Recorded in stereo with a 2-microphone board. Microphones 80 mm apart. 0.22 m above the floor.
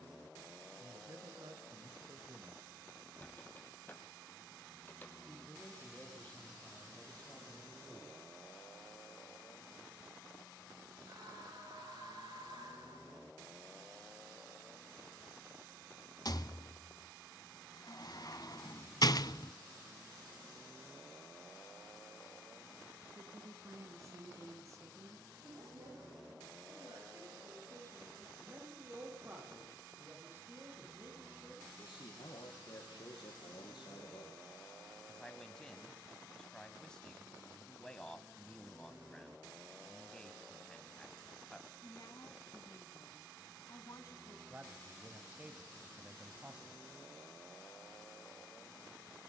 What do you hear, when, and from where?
0.8 s a man speaking: 55° right (ahead or behind), 3.5 m
3.2 s a squeak: 25° left (ahead or behind), 3.5 m
5.3 s a man speaking: 15° left (ahead or behind), 7 m
11.1 s a scream: 60° right (ahead or behind), 5 m
16.2 s a rattle: 55° left (ahead or behind), 0.5 m
23.1 s a woman speaking: 40° right (ahead or behind), 3.5 m
25.4 s a woman speaking: 50° right (ahead or behind), 9.5 m
28.4 s a man speaking: 30° right (ahead or behind), 10 m
31.8 s a man speaking: 75° left (ahead or behind), 5.5 m
35.1 s a man speaking: 10° left (ahead or behind), 1.5 m
41.8 s a woman speaking: 45° left (ahead or behind), 2 m
44.5 s a man speaking: 20° right (ahead or behind), 1.3 m